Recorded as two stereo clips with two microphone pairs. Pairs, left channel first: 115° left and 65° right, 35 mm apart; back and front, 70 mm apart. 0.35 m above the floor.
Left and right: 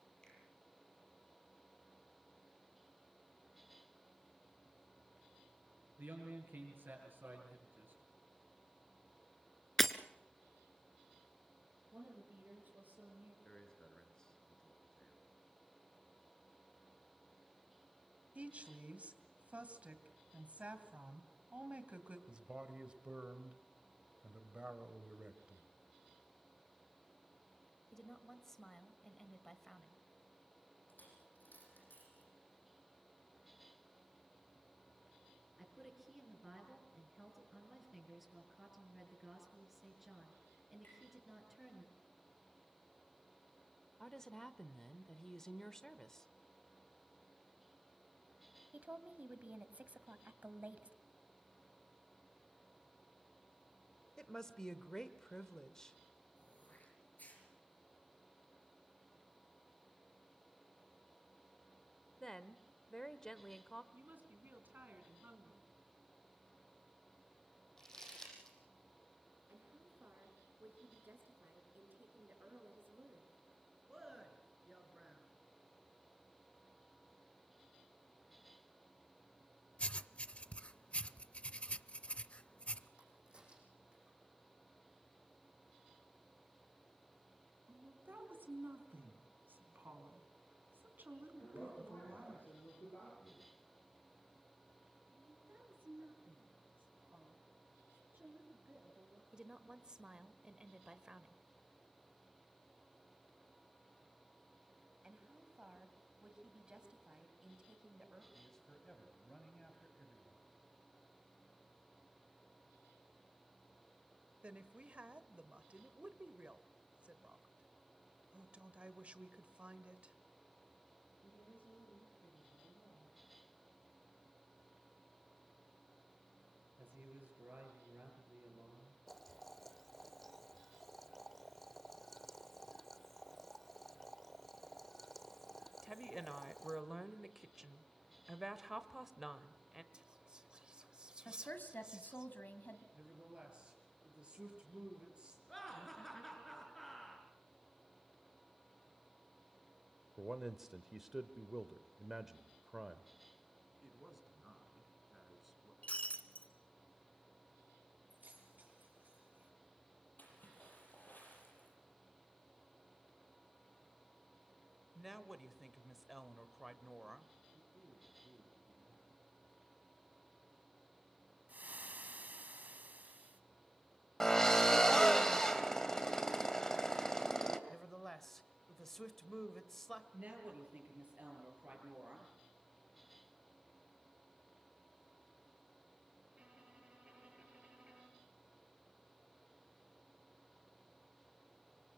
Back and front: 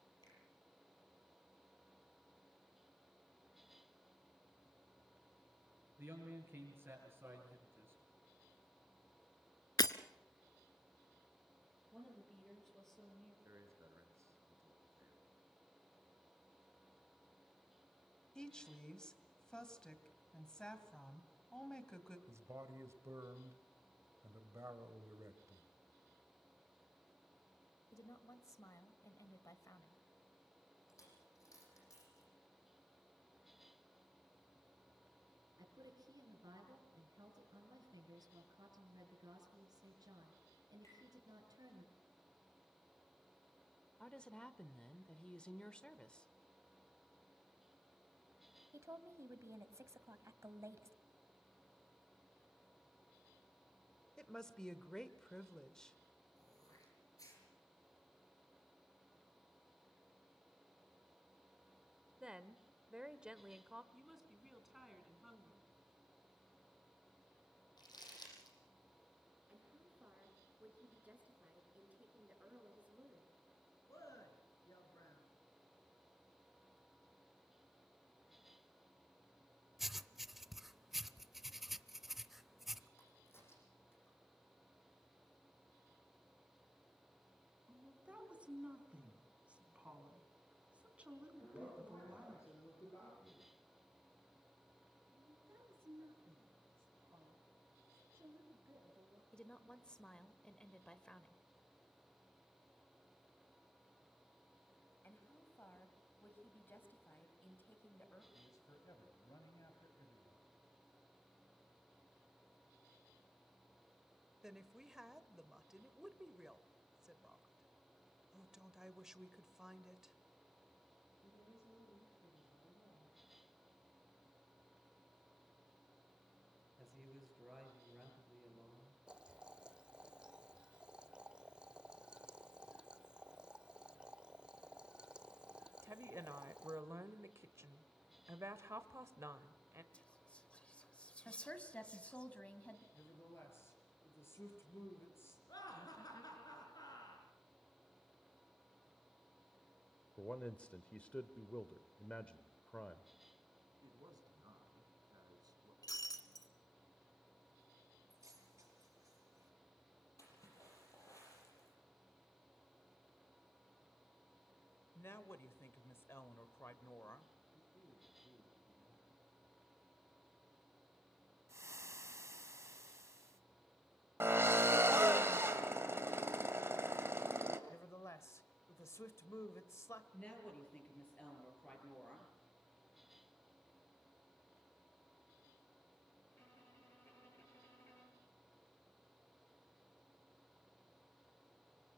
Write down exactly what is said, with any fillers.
The young man King sat beside the hypnotist. One of the beaters was so near. Various veterans. Peach leaves, fustic, and saffron all make a good... His body is burned and a barrel erected. He did not once smile and ended by frowning. I put a key in the Bible and held it on my fingers while Cotton read the Gospel of Saint John, and the key did not turn. How does it happen, then, that he is in your service? He told me he would be in at six o'clock at the latest. It must be a great privilege. Then, very gently and calm, you must be real tired and hungry. And how far would he be justified in taking the Earl at his word? Wood, yelled Brown. That was nothing, said Paula. Such a little bit of a rifle will be out here. That was nothing, said Paula. Such a little bit of a rifle. He did not once smile and ended by frowning. And how far would he be justified in taking the Earth? He is forever running after everyone. Then if we had the mutton, it would be real, said Robert. Oh, don't I wish we could find it. As he was driving rapidly along, Teddy and I were alone in the kitchen about half past nine, and his first step in soldiering had... Nevertheless, with a swift move, it's... For one instant, he stood bewildered, imagining the crime. It was denied as what... Now what do you think of Miss Eleanor? Cried Nora. Nevertheless, with a swift move, it slapped. Now what do you think of Miss Eleanor? Cried Nora.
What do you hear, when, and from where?
0.2 s a finger snap: straight behind, 9.5 m
6.0 s a man speaking: 60° right, 6 m
9.8 s breaking glass: 170° right, 1.1 m
11.9 s a woman speaking: 100° right, 6.5 m
13.4 s a man speaking: 40° left, 4 m
18.4 s a woman speaking: 105° right, 2.5 m
22.3 s a man speaking: 20° right, 2 m
27.9 s a woman speaking: 175° right, 1.6 m
30.9 s a dropped coin: 140° left, 7.5 m
35.6 s a woman speaking: 15° left, 5 m
40.8 s tapping: 135° left, 8.5 m
44.0 s a woman speaking: 135° left, 1.0 m
48.7 s a woman speaking: 40° right, 1.7 m
54.2 s a woman speaking: 115° left, 1.2 m
56.4 s throat clearing: 145° left, 7 m
62.2 s a woman speaking: 60° left, 1.0 m
63.9 s a woman speaking: 90° right, 3 m
67.8 s crumpling: 175° right, 7.5 m
69.5 s a woman speaking: 70° right, 6 m
73.9 s a man speaking: 150° right, 6 m
79.8 s writing: 85° left, 0.6 m
83.0 s a crack: 130° right, 7 m
87.7 s a woman speaking: 75° right, 4 m
91.4 s a man speaking: 130° left, 8 m
95.1 s a woman speaking: 55° right, 4.5 m
99.3 s a woman speaking: 115° right, 1.4 m
105.0 s a woman speaking: 130° right, 2 m
108.3 s a man speaking: 175° right, 2.5 m
114.4 s a woman speaking: 85° right, 1.3 m
121.2 s a woman speaking: 135° left, 8 m
126.8 s a man speaking: 95° right, 7 m
129.1 s boiling: 45° left, 0.9 m
135.8 s a woman speaking: 10° left, 1.2 m
139.9 s whispering: 120° right, 1.1 m
141.2 s a woman speaking: 110° left, 2.0 m
142.9 s a man speaking: 130° right, 6 m
145.5 s laughter: 165° right, 5 m
150.2 s a man speaking: 140° right, 0.9 m
153.8 s a man speaking: 15° left, 3.5 m
155.8 s breaking glass: 155° left, 1.6 m
158.1 s keys jangling: 45° right, 6.5 m
160.2 s a splash: 135° left, 7.5 m
164.9 s a woman speaking: 155° right, 1.3 m
167.5 s a man speaking: 125° right, 6 m
171.5 s frying: 45° right, 1.6 m
174.2 s a drill: 40° left, 2 m
177.7 s a man speaking: 175° right, 1.5 m
180.1 s a woman speaking: 115° right, 7.5 m
186.3 s a violin: 125° right, 6.5 m